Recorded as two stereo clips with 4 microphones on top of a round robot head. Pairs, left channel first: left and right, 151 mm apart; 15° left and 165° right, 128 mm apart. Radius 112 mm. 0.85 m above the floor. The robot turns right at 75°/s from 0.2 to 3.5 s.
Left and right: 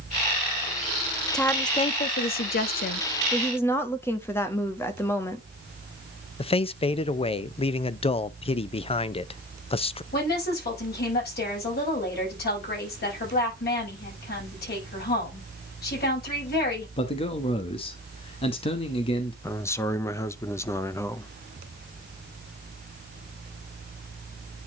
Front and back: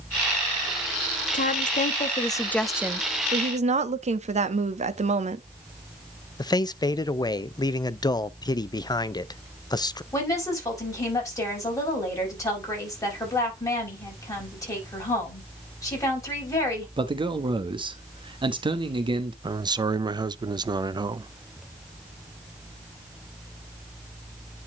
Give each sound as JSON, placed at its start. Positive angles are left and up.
{"t": 1.3, "sound": "a woman speaking", "azimuth_deg": 5, "distance_m": 1.1}
{"t": 6.4, "sound": "a man speaking", "azimuth_deg": 60, "distance_m": 0.6}
{"t": 10.1, "sound": "a woman speaking", "azimuth_deg": 80, "distance_m": 6.0}
{"t": 17.0, "sound": "a man speaking", "azimuth_deg": 145, "distance_m": 1.2}
{"t": 19.4, "sound": "a man speaking", "azimuth_deg": 155, "distance_m": 0.6}